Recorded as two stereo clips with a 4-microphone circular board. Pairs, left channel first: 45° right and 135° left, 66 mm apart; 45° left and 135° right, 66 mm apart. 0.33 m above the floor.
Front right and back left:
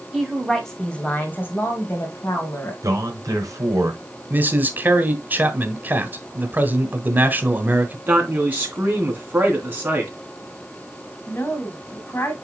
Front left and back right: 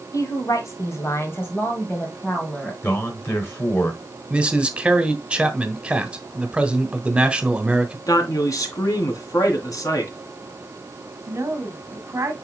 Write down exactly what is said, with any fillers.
He who writes these lines has long been a prowler. God, therefore. Missus Carrie Chapman Catt, the president of the National American... Dot nearly screamed with fright at the sight. No, he cried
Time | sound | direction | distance
0.1 | a woman speaking | 55° left | 2 m
2.8 | a man speaking | 100° left | 3.5 m
4.3 | a man speaking | 165° left | 1.3 m
8.1 | a man speaking | 75° left | 2.5 m
11.3 | a woman speaking | 90° right | 2 m